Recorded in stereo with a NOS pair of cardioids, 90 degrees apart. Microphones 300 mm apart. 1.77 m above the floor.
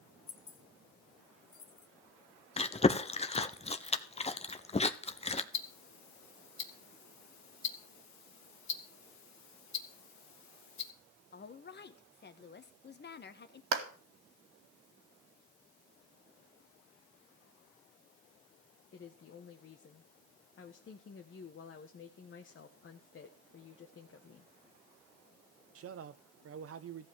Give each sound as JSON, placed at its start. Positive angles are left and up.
{"t": 0.3, "sound": "keys jangling", "azimuth_deg": 45, "distance_m": 2.0}
{"t": 2.6, "sound": "chewing", "azimuth_deg": 20, "distance_m": 1.0}
{"t": 5.5, "sound": "ticking", "azimuth_deg": 65, "distance_m": 2.0}
{"t": 11.3, "sound": "a woman speaking", "azimuth_deg": 35, "distance_m": 1.4}
{"t": 13.7, "sound": "a clap", "azimuth_deg": -50, "distance_m": 2.0}
{"t": 18.9, "sound": "a woman speaking", "azimuth_deg": 40, "distance_m": 1.4}
{"t": 25.8, "sound": "a man speaking", "azimuth_deg": -50, "distance_m": 1.2}